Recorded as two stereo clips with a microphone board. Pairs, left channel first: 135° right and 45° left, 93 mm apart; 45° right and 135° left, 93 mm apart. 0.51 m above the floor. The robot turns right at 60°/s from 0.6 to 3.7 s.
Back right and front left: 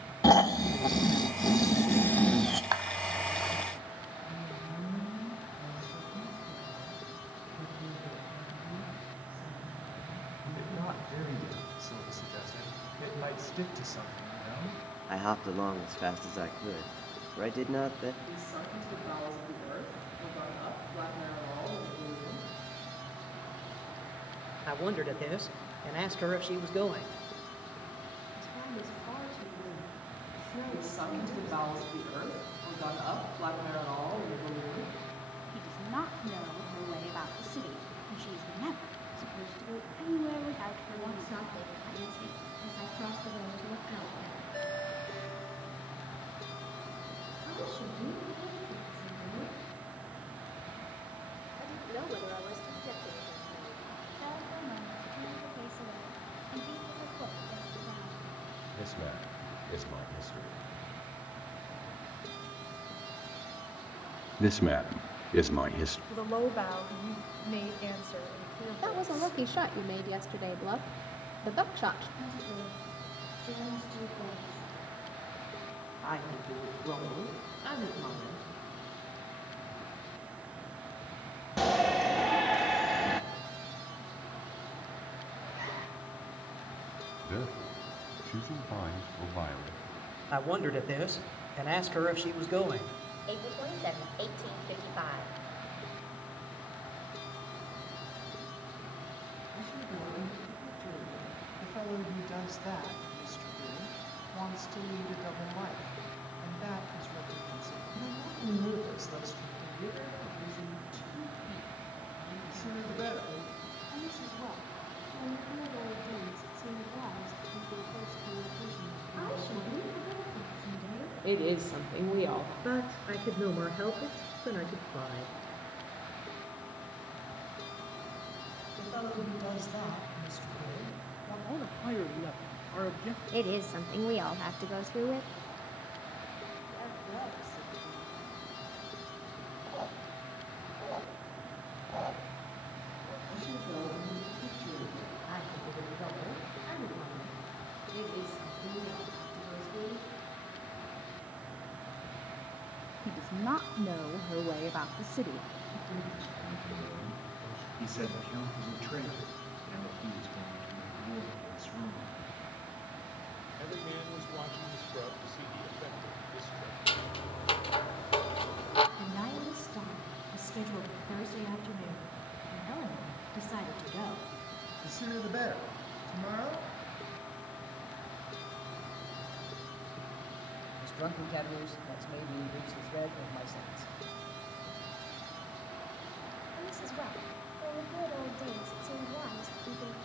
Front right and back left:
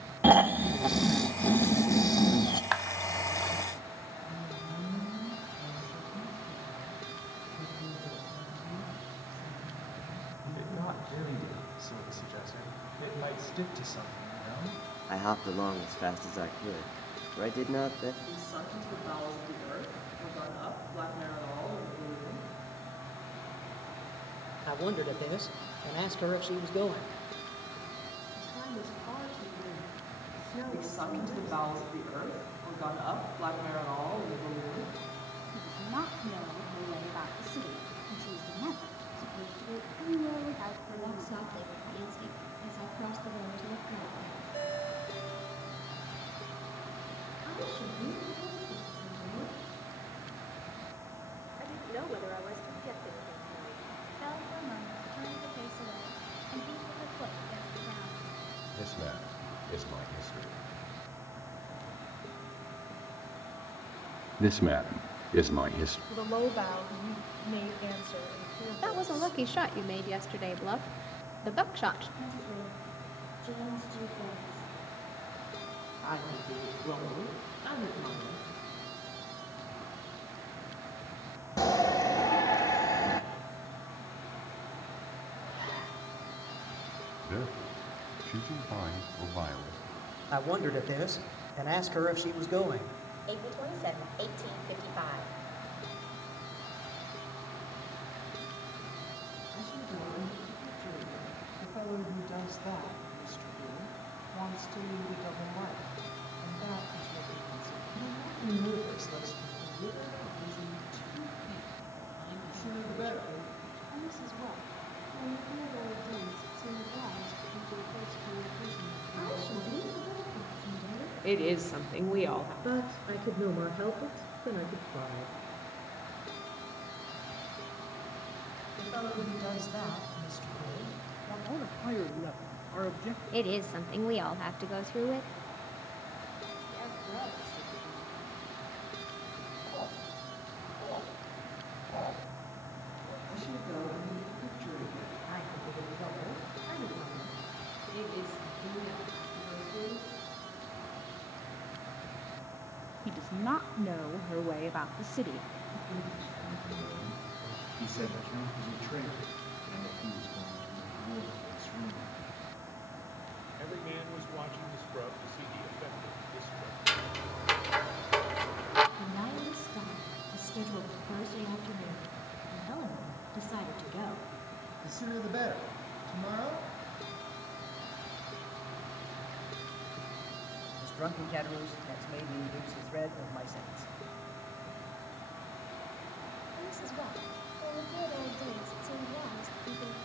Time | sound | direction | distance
0.2 | snoring | 165° right | 0.8 m
2.7 | a clap | 50° left | 1.5 m
4.2 | a woman speaking | 25° right | 10 m
10.4 | a man speaking | 5° right | 3 m
15.1 | a man speaking | 25° right | 0.7 m
18.2 | a woman speaking | 50° left | 6.5 m
24.6 | a man speaking | 30° right | 1.5 m
28.4 | a woman speaking | 90° right | 3.5 m
30.7 | a woman speaking | 55° left | 4.5 m
35.5 | a woman speaking | 130° left | 1.4 m
40.9 | a woman speaking | 25° right | 7 m
44.5 | a ringtone | 55° right | 4 m
47.5 | a woman speaking | 40° left | 8 m
51.6 | a woman speaking | 70° left | 1.8 m
54.2 | a woman speaking | 30° left | 2.5 m
58.7 | a man speaking | 90° right | 2.5 m
64.4 | a man speaking | 150° left | 0.7 m
66.1 | a woman speaking | 70° right | 1.9 m
68.8 | a woman speaking | 35° left | 1.1 m
72.2 | a woman speaking | 20° left | 9 m
76.0 | a woman speaking | 45° right | 4.5 m
81.6 | a shout | 45° right | 1.0 m
85.4 | a zipper | 10° right | 7.5 m
87.2 | a man speaking | 170° right | 1.2 m
90.3 | a man speaking | 105° left | 1.5 m
93.3 | a woman speaking | 80° left | 3 m
99.5 | a woman speaking | 10° left | 9 m
101.6 | a woman speaking | 45° right | 3 m
108.0 | a woman speaking | 5° right | 3.5 m
109.6 | a woman speaking | 35° right | 8 m
112.5 | a woman speaking | 50° right | 5 m
113.9 | a woman speaking | 105° left | 1.6 m
119.2 | a woman speaking | 25° right | 6.5 m
121.2 | a woman speaking | 40° left | 1.6 m
122.6 | a woman speaking | 105° left | 1.8 m
128.8 | a woman speaking | 90° right | 5 m
131.5 | a man speaking | 80° right | 0.8 m
133.3 | a woman speaking | 15° left | 0.7 m
136.7 | a woman speaking | 80° right | 3.5 m
139.7 | a squeak | 40° right | 1.4 m
143.3 | a woman speaking | 45° left | 9.5 m
145.3 | a woman speaking | 45° right | 4 m
147.9 | a woman speaking | straight ahead | 5.5 m
153.1 | a woman speaking | 40° left | 0.7 m
155.9 | a man speaking | 65° left | 8 m
157.8 | a man speaking | 40° right | 7 m
163.6 | a man speaking | 70° left | 2.5 m
166.9 | scissors | 140° right | 0.7 m
169.0 | a woman speaking | 55° right | 5 m
174.8 | a woman speaking | 90° left | 3 m
180.8 | a man speaking | 105° right | 2 m
186.6 | a woman speaking | 35° right | 2.5 m